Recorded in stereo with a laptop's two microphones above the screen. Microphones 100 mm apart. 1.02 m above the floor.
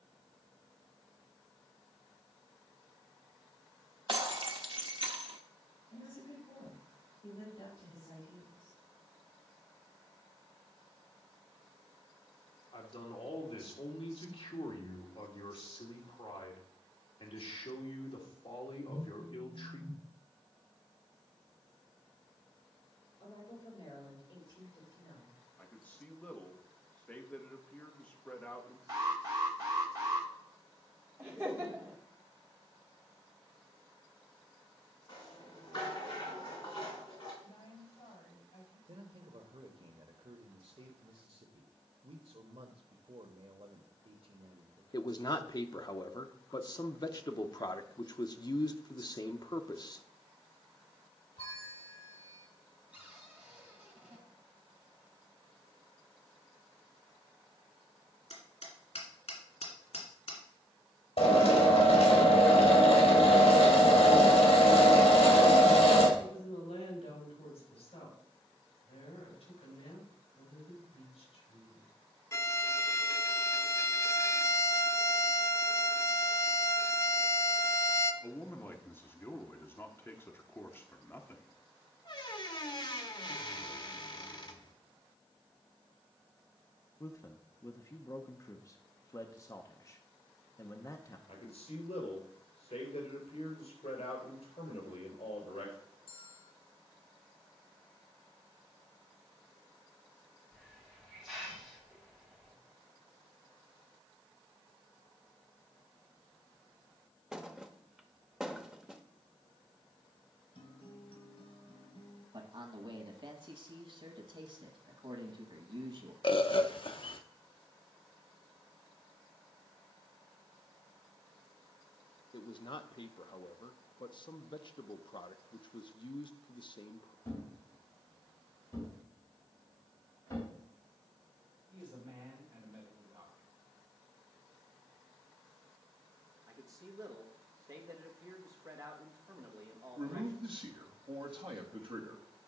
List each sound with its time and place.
4.1 s breaking glass: 55° right (ahead or behind), 0.9 m
5.9 s a woman speaking: 55° left (ahead or behind), 5 m
12.7 s a man speaking: 60° left (ahead or behind), 1.8 m
18.9 s a phone buzzing: 40° right (ahead or behind), 2 m
23.2 s a woman speaking: 50° left (ahead or behind), 5.5 m
25.6 s a man speaking: 15° left (ahead or behind), 1.2 m
28.9 s an alarm: 45° right (ahead or behind), 1.6 m
31.2 s laughter: 20° right (ahead or behind), 2 m
35.1 s a rattle: 50° left (ahead or behind), 3 m
37.4 s a woman speaking: 70° left (ahead or behind), 4.5 m
38.9 s a man speaking: 65° right (ahead or behind), 1.1 m
44.9 s a man speaking: 40° left (ahead or behind), 0.7 m
51.4 s a bell: 75° left (ahead or behind), 5 m
52.9 s a cupboard door: 15° right (ahead or behind), 2.5 m
58.3 s hammering: 80° left, 2 m
61.2 s a drill: 80° left, 2.5 m
66.2 s a woman speaking: 70° left (ahead or behind), 4.5 m
72.3 s a violin: 30° left (ahead or behind), 0.6 m
78.2 s a man speaking: 20° left (ahead or behind), 0.8 m
82.0 s a squeak: 50° left (ahead or behind), 1.0 m
87.0 s a man speaking: 35° left (ahead or behind), 0.7 m
91.3 s a man speaking: 85° left, 3.5 m
96.1 s a bell: 60° left (ahead or behind), 1.1 m
100.5 s a hiss: 5° right (ahead or behind), 2.5 m
107.3 s a thud: 5° right (ahead or behind), 0.7 m
110.5 s a guitar: 70° left (ahead or behind), 2 m
112.3 s a man speaking: 50° right (ahead or behind), 1.5 m
116.2 s a bird: 55° left (ahead or behind), 0.5 m
122.3 s a man speaking: 50° left (ahead or behind), 0.5 m
127.2 s a thud: 30° left (ahead or behind), 3 m
131.7 s a man speaking: 45° right (ahead or behind), 3 m
136.5 s a man speaking: 35° right (ahead or behind), 1.3 m
140.0 s a man speaking: 55° right (ahead or behind), 1.5 m